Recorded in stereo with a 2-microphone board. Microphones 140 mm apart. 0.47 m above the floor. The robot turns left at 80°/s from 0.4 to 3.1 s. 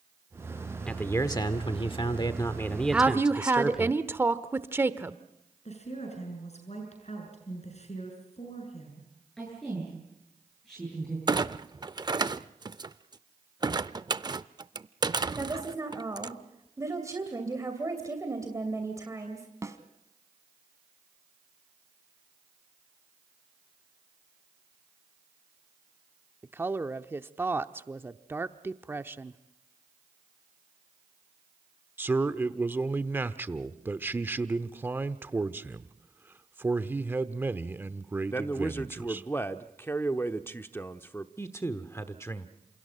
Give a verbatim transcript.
At the year's end, when he found they had not made any attempt to disturb him... Have you had any talk with Jacob? The fear of him was wiped out in the fear for him. I think she can do that. But this is not all. Little children do have words given unto them many times. The color of his thoughts was a dark depression. Sir, it was only natural that she should incline towards him, for he had many and great advantages. Then the wizards who were bled carry away the two stones for... He too had a dream.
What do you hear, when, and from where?
0.9 s a man speaking: 170° left, 1.1 m; by 3.9 s 10° right, 1.1 m
2.9 s a woman speaking: 5° right (ahead or behind), 1.0 m; by 5.2 s 15° right (ahead or behind), 1.0 m
5.7 s a woman speaking: 50° left (ahead or behind), 7 m
9.4 s a woman speaking: centre (ahead or behind), 9 m
11.3 s a clunk: 30° right (ahead or behind), 0.5 m
15.4 s a woman speaking: 20° right (ahead or behind), 2.5 m
19.6 s a snare drum: 20° right (ahead or behind), 1.4 m
26.4 s a woman speaking: 15° right (ahead or behind), 0.7 m
32.0 s a man speaking: 15° right (ahead or behind), 0.9 m
38.3 s a man speaking: 15° left (ahead or behind), 0.9 m
41.4 s a man speaking: 20° left (ahead or behind), 1.1 m